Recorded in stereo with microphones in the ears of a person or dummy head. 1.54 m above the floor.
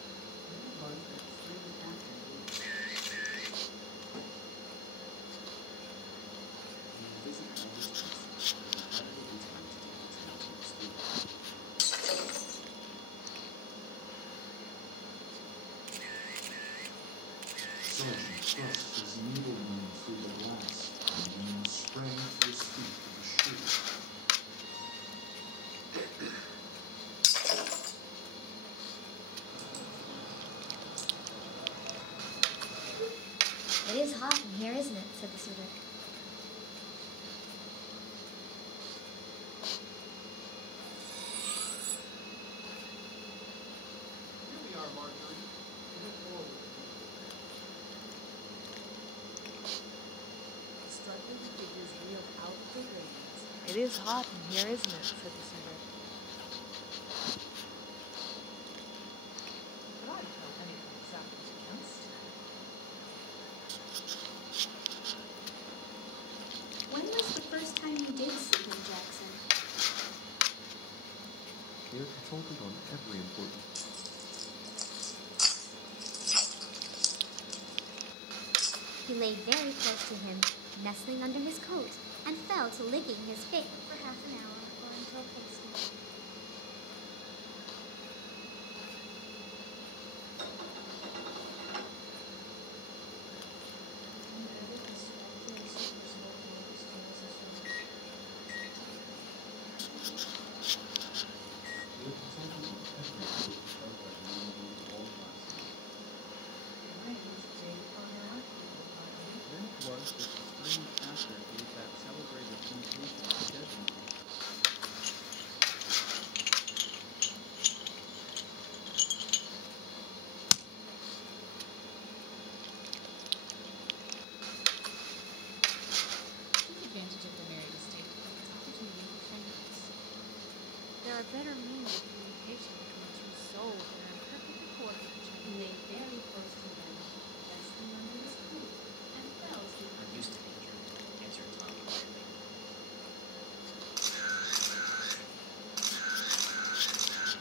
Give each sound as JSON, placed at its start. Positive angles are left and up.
{"t": 0.5, "sound": "a man speaking", "side_deg": -25, "distance_m": 8.0}
{"t": 2.5, "sound": "a camera shutter", "side_deg": -5, "distance_m": 3.0}
{"t": 4.1, "sound": "a thud", "side_deg": -15, "distance_m": 6.5}
{"t": 6.9, "sound": "a man speaking", "side_deg": 85, "distance_m": 3.0}
{"t": 11.8, "sound": "breaking glass", "side_deg": 60, "distance_m": 4.0}
{"t": 15.9, "sound": "a camera shutter", "side_deg": -45, "distance_m": 0.7}
{"t": 17.8, "sound": "a man speaking", "side_deg": -55, "distance_m": 3.5}
{"t": 24.6, "sound": "a violin", "side_deg": -5, "distance_m": 6.5}
{"t": 25.9, "sound": "throat clearing", "side_deg": -75, "distance_m": 1.3}
{"t": 27.2, "sound": "breaking glass", "side_deg": 45, "distance_m": 3.5}
{"t": 29.5, "sound": "a bird", "side_deg": -60, "distance_m": 9.5}
{"t": 33.9, "sound": "a woman speaking", "side_deg": 5, "distance_m": 2.5}
{"t": 40.8, "sound": "cutlery clinking", "side_deg": -60, "distance_m": 1.7}
{"t": 44.5, "sound": "a man speaking", "side_deg": -15, "distance_m": 5.5}
{"t": 50.9, "sound": "a woman speaking", "side_deg": -50, "distance_m": 1.4}
{"t": 53.6, "sound": "a woman speaking", "side_deg": 0, "distance_m": 0.5}
{"t": 60.0, "sound": "a woman speaking", "side_deg": 35, "distance_m": 2.0}
{"t": 66.9, "sound": "a woman speaking", "side_deg": 75, "distance_m": 3.5}
{"t": 71.9, "sound": "a man speaking", "side_deg": 20, "distance_m": 1.0}
{"t": 73.8, "sound": "tearing paper", "side_deg": 0, "distance_m": 2.5}
{"t": 79.1, "sound": "a woman speaking", "side_deg": -60, "distance_m": 0.9}
{"t": 83.7, "sound": "a woman speaking", "side_deg": -60, "distance_m": 2.0}
{"t": 90.4, "sound": "dishes clattering", "side_deg": -35, "distance_m": 7.5}
{"t": 94.3, "sound": "a woman speaking", "side_deg": -55, "distance_m": 9.0}
{"t": 97.6, "sound": "a microwave", "side_deg": 50, "distance_m": 1.8}
{"t": 102.0, "sound": "a man speaking", "side_deg": -15, "distance_m": 6.5}
{"t": 106.8, "sound": "a woman speaking", "side_deg": -30, "distance_m": 7.5}
{"t": 109.5, "sound": "a man speaking", "side_deg": 0, "distance_m": 1.3}
{"t": 115.0, "sound": "dishes clattering", "side_deg": 55, "distance_m": 1.0}
{"t": 120.5, "sound": "hammering", "side_deg": 65, "distance_m": 0.8}
{"t": 126.7, "sound": "a woman speaking", "side_deg": -25, "distance_m": 2.5}
{"t": 131.0, "sound": "a woman speaking", "side_deg": -50, "distance_m": 0.6}
{"t": 135.4, "sound": "a woman speaking", "side_deg": -35, "distance_m": 9.0}
{"t": 140.0, "sound": "a man speaking", "side_deg": -45, "distance_m": 4.5}
{"t": 144.0, "sound": "a camera shutter", "side_deg": -25, "distance_m": 3.0}